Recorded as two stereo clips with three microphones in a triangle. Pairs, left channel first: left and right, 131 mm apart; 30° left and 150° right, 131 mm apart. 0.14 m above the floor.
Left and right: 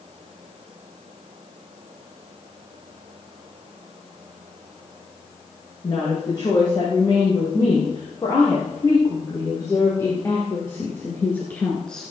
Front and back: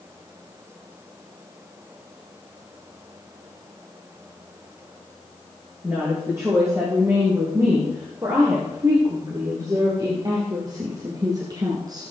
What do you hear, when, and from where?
5.8 s a woman speaking: 145° left, 5.5 m; by 12.1 s 175° left, 1.4 m